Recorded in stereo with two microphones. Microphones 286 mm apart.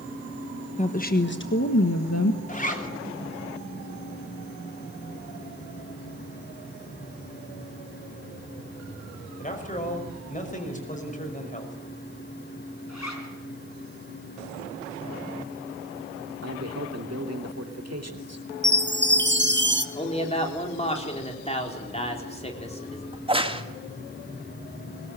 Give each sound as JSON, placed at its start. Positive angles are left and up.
{"t": 0.8, "sound": "a woman speaking", "side_deg": 25, "distance_m": 1.3}
{"t": 2.5, "sound": "a zipper", "side_deg": 30, "distance_m": 2.5}
{"t": 9.4, "sound": "a man speaking", "side_deg": 25, "distance_m": 5.5}
{"t": 12.9, "sound": "a zipper", "side_deg": 70, "distance_m": 4.5}
{"t": 16.4, "sound": "a man speaking", "side_deg": -65, "distance_m": 2.5}
{"t": 18.6, "sound": "a chime", "side_deg": -40, "distance_m": 1.6}
{"t": 19.9, "sound": "a man speaking", "side_deg": 25, "distance_m": 4.0}
{"t": 23.1, "sound": "a crack", "side_deg": -20, "distance_m": 1.7}